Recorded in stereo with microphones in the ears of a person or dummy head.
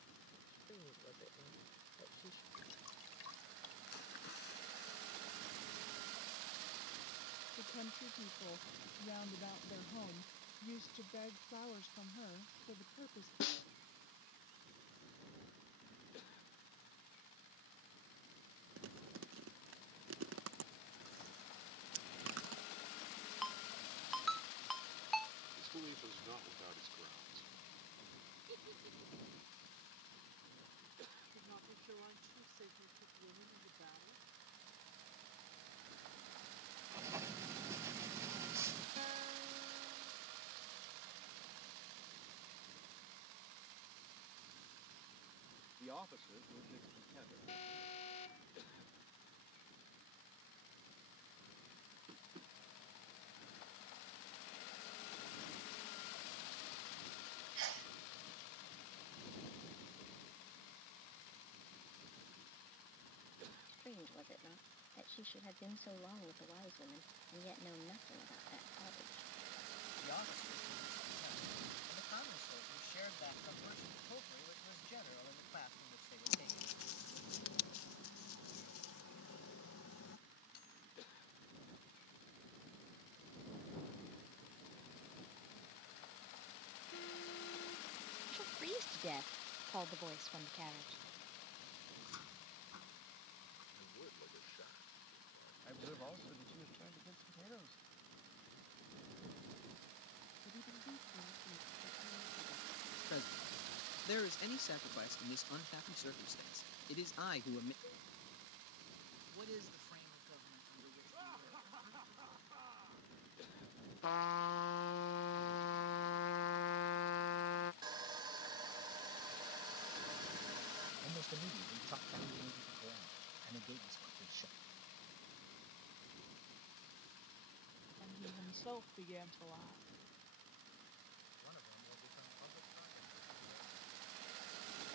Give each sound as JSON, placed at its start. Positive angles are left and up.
{"t": 0.5, "sound": "a woman speaking", "side_deg": 25}
{"t": 2.5, "sound": "dripping", "side_deg": 80}
{"t": 3.9, "sound": "a splash", "side_deg": 60}
{"t": 7.6, "sound": "a woman speaking", "side_deg": 45}
{"t": 13.4, "sound": "a snare drum", "side_deg": 70}
{"t": 18.8, "sound": "chewing", "side_deg": -80}
{"t": 23.4, "sound": "a ringtone", "side_deg": 5}
{"t": 25.6, "sound": "a man speaking", "side_deg": -25}
{"t": 28.5, "sound": "a giggle", "side_deg": -65}
{"t": 31.3, "sound": "a woman speaking", "side_deg": -80}
{"t": 36.9, "sound": "writing", "side_deg": -15}
{"t": 39.0, "sound": "a guitar", "side_deg": -35}
{"t": 45.8, "sound": "a man speaking", "side_deg": 0}
{"t": 47.5, "sound": "an alarm", "side_deg": 35}
{"t": 52.1, "sound": "tapping", "side_deg": -30}
{"t": 57.5, "sound": "a sneeze", "side_deg": -75}
{"t": 63.7, "sound": "a woman speaking", "side_deg": 10}
{"t": 70.0, "sound": "a man speaking", "side_deg": 50}
{"t": 76.3, "sound": "a bird", "side_deg": 85}
{"t": 80.5, "sound": "cutlery clinking", "side_deg": 60}
{"t": 86.9, "sound": "an alarm", "side_deg": 65}
{"t": 88.3, "sound": "a woman speaking", "side_deg": 0}
{"t": 91.9, "sound": "a cupboard door", "side_deg": 75}
{"t": 93.8, "sound": "a man speaking", "side_deg": 90}
{"t": 95.6, "sound": "a man speaking", "side_deg": 5}
{"t": 100.5, "sound": "a woman speaking", "side_deg": 35}
{"t": 103.1, "sound": "a man speaking", "side_deg": 80}
{"t": 107.8, "sound": "a cowbell", "side_deg": 65}
{"t": 109.3, "sound": "a man speaking", "side_deg": -75}
{"t": 111.1, "sound": "laughter", "side_deg": -25}
{"t": 114.0, "sound": "a trumpet", "side_deg": 65}
{"t": 117.8, "sound": "sawing", "side_deg": -25}
{"t": 121.0, "sound": "a man speaking", "side_deg": -20}
{"t": 128.0, "sound": "a woman speaking", "side_deg": 5}
{"t": 131.4, "sound": "a man speaking", "side_deg": 85}